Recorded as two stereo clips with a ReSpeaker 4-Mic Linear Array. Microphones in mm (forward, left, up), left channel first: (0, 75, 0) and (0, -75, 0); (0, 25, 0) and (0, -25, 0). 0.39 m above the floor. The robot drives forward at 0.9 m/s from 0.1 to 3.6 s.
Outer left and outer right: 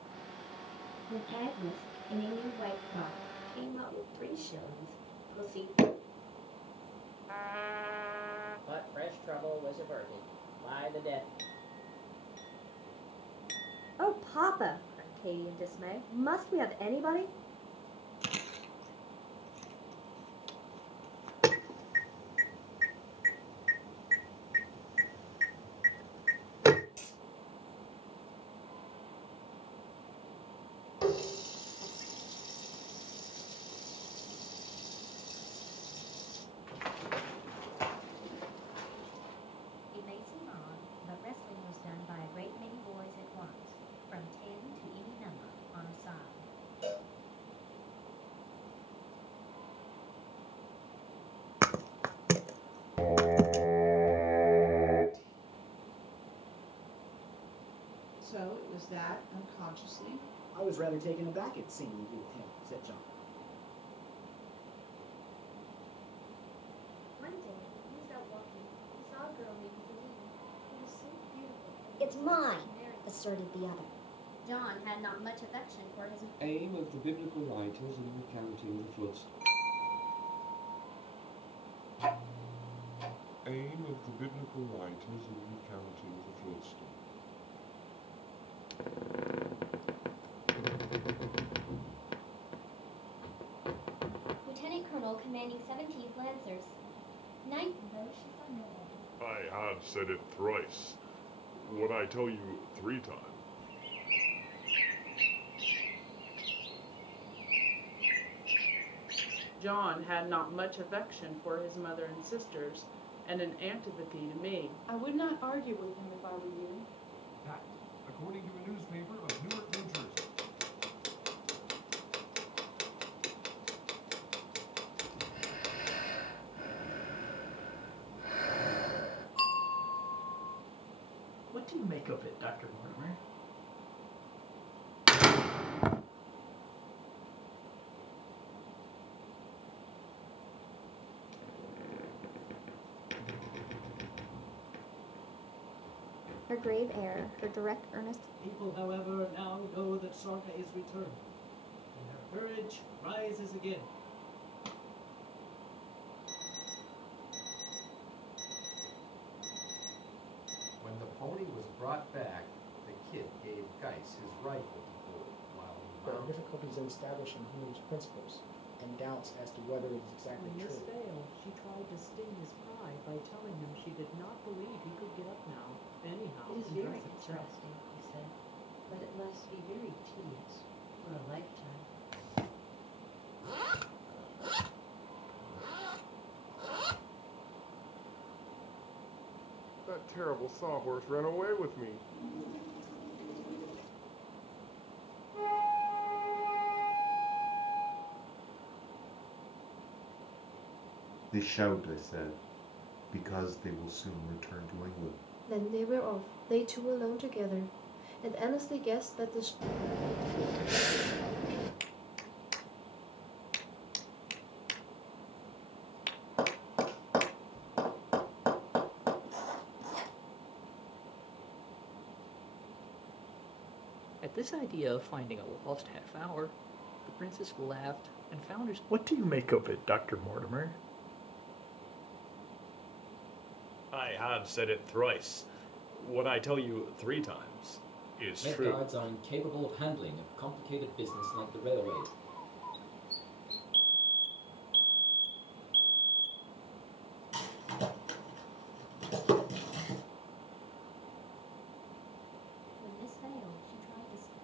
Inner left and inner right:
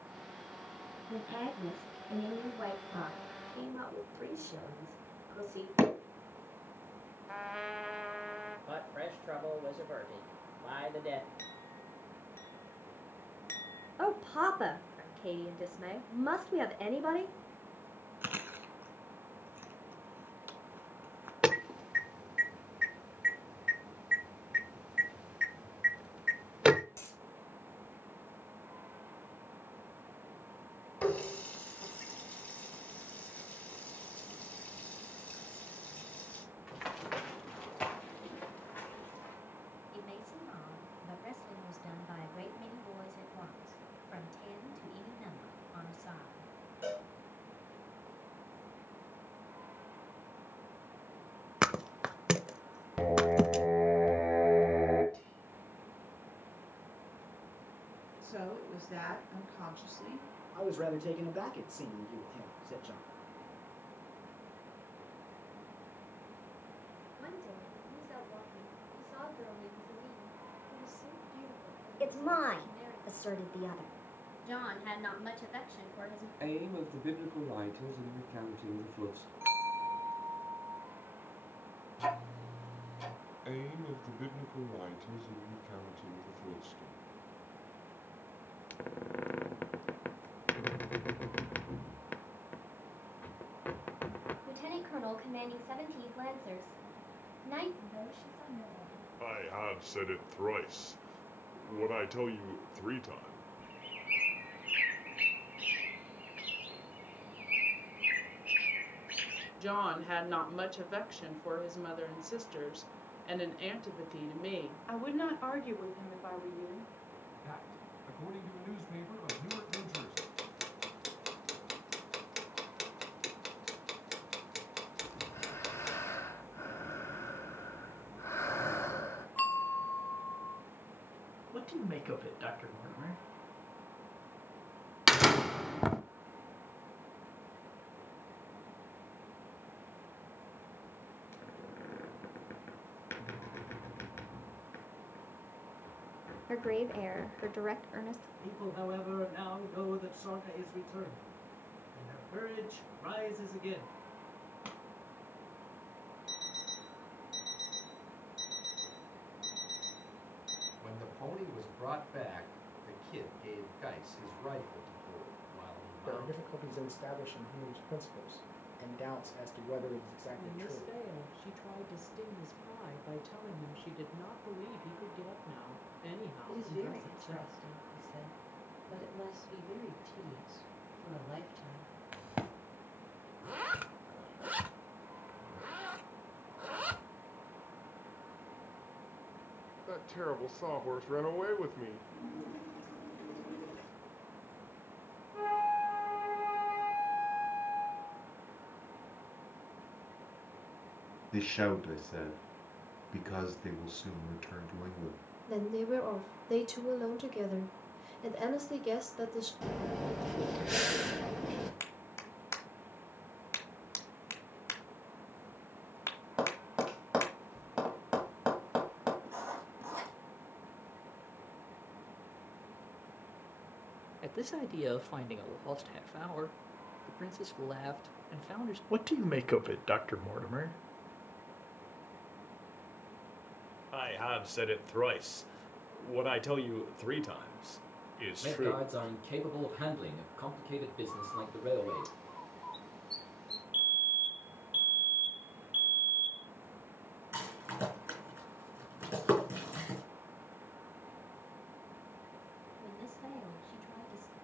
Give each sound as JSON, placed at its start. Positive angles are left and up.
{"t": 1.1, "sound": "a woman speaking", "side_deg": -35, "distance_m": 4.5}
{"t": 5.8, "sound": "hammering", "side_deg": -65, "distance_m": 3.0}
{"t": 7.3, "sound": "a trumpet", "side_deg": -15, "distance_m": 0.7}
{"t": 8.7, "sound": "a man speaking", "side_deg": -30, "distance_m": 1.3}
{"t": 11.4, "sound": "a clink", "side_deg": 60, "distance_m": 1.2}
{"t": 14.0, "sound": "a woman speaking", "side_deg": -20, "distance_m": 0.9}
{"t": 18.2, "sound": "chewing", "side_deg": -45, "distance_m": 0.7}
{"t": 21.4, "sound": "an alarm", "side_deg": -20, "distance_m": 0.9}
{"t": 27.0, "sound": "a dropped coin", "side_deg": 60, "distance_m": 2.5}
{"t": 31.0, "sound": "a running tap", "side_deg": 30, "distance_m": 1.7}
{"t": 36.7, "sound": "running footsteps", "side_deg": -5, "distance_m": 2.5}
{"t": 39.9, "sound": "a woman speaking", "side_deg": 10, "distance_m": 3.0}
{"t": 46.8, "sound": "a cowbell", "side_deg": -40, "distance_m": 6.0}
{"t": 51.6, "sound": "a thud", "side_deg": -20, "distance_m": 0.6}
{"t": 53.0, "sound": "singing", "side_deg": -20, "distance_m": 1.9}
{"t": 55.1, "sound": "whispering", "side_deg": 25, "distance_m": 2.0}
{"t": 58.2, "sound": "a woman speaking", "side_deg": -35, "distance_m": 5.0}
{"t": 60.5, "sound": "a man speaking", "side_deg": -20, "distance_m": 5.0}
{"t": 67.2, "sound": "a woman speaking", "side_deg": -15, "distance_m": 5.5}
{"t": 72.0, "sound": "a woman speaking", "side_deg": 35, "distance_m": 1.4}
{"t": 74.5, "sound": "a woman speaking", "side_deg": 25, "distance_m": 3.0}
{"t": 76.4, "sound": "a man speaking", "side_deg": -50, "distance_m": 2.0}
{"t": 79.4, "sound": "a bell", "side_deg": -55, "distance_m": 0.5}
{"t": 82.0, "sound": "ticking", "side_deg": -5, "distance_m": 4.5}
{"t": 83.5, "sound": "a man speaking", "side_deg": 0, "distance_m": 2.0}
{"t": 88.7, "sound": "a squeak", "side_deg": 35, "distance_m": 0.6}
{"t": 94.5, "sound": "a woman speaking", "side_deg": -45, "distance_m": 3.0}
{"t": 97.8, "sound": "a woman speaking", "side_deg": 5, "distance_m": 4.0}
{"t": 99.2, "sound": "a man speaking", "side_deg": -10, "distance_m": 0.9}
{"t": 103.6, "sound": "a bird", "side_deg": -30, "distance_m": 1.2}
{"t": 109.6, "sound": "a woman speaking", "side_deg": -10, "distance_m": 1.2}
{"t": 114.9, "sound": "a woman speaking", "side_deg": 35, "distance_m": 1.6}
{"t": 117.3, "sound": "a man speaking", "side_deg": 5, "distance_m": 4.0}
{"t": 119.3, "sound": "ticking", "side_deg": -5, "distance_m": 1.6}
{"t": 125.0, "sound": "breathing", "side_deg": 65, "distance_m": 1.2}
{"t": 129.4, "sound": "a bell", "side_deg": 35, "distance_m": 0.7}
{"t": 131.5, "sound": "a man speaking", "side_deg": -25, "distance_m": 3.5}
{"t": 135.1, "sound": "a door slam", "side_deg": -5, "distance_m": 0.6}
{"t": 141.3, "sound": "a squeak", "side_deg": 55, "distance_m": 2.5}
{"t": 146.5, "sound": "a woman speaking", "side_deg": -25, "distance_m": 0.8}
{"t": 148.4, "sound": "a man speaking", "side_deg": -40, "distance_m": 5.0}
{"t": 154.7, "sound": "a pop", "side_deg": -35, "distance_m": 1.9}
{"t": 156.3, "sound": "an alarm clock", "side_deg": -5, "distance_m": 4.0}
{"t": 160.8, "sound": "a man speaking", "side_deg": -15, "distance_m": 3.5}
{"t": 166.1, "sound": "a man speaking", "side_deg": 40, "distance_m": 1.2}
{"t": 170.4, "sound": "a woman speaking", "side_deg": 15, "distance_m": 1.3}
{"t": 176.5, "sound": "a woman speaking", "side_deg": -15, "distance_m": 5.0}
{"t": 182.1, "sound": "a crack", "side_deg": -30, "distance_m": 1.3}
{"t": 183.4, "sound": "a zipper", "side_deg": -35, "distance_m": 0.7}
{"t": 189.9, "sound": "a man speaking", "side_deg": 20, "distance_m": 0.8}
{"t": 192.1, "sound": "a splash", "side_deg": 40, "distance_m": 1.3}
{"t": 195.3, "sound": "a flute", "side_deg": -30, "distance_m": 4.0}
{"t": 201.3, "sound": "a man speaking", "side_deg": 20, "distance_m": 2.0}
{"t": 205.5, "sound": "a woman speaking", "side_deg": -5, "distance_m": 1.2}
{"t": 209.6, "sound": "breathing", "side_deg": -5, "distance_m": 3.0}
{"t": 211.8, "sound": "a clap", "side_deg": 65, "distance_m": 1.5}
{"t": 216.4, "sound": "tapping", "side_deg": -20, "distance_m": 3.0}
{"t": 219.3, "sound": "writing", "side_deg": -50, "distance_m": 3.0}
{"t": 224.2, "sound": "a man speaking", "side_deg": -5, "distance_m": 0.8}
{"t": 228.9, "sound": "a man speaking", "side_deg": -15, "distance_m": 0.7}
{"t": 233.9, "sound": "a man speaking", "side_deg": -5, "distance_m": 1.0}
{"t": 238.4, "sound": "a man speaking", "side_deg": -40, "distance_m": 6.0}
{"t": 241.1, "sound": "a bird", "side_deg": 10, "distance_m": 1.0}
{"t": 243.7, "sound": "a fire alarm", "side_deg": -30, "distance_m": 2.5}
{"t": 247.3, "sound": "a rattle", "side_deg": -55, "distance_m": 4.0}
{"t": 252.8, "sound": "a woman speaking", "side_deg": 15, "distance_m": 2.5}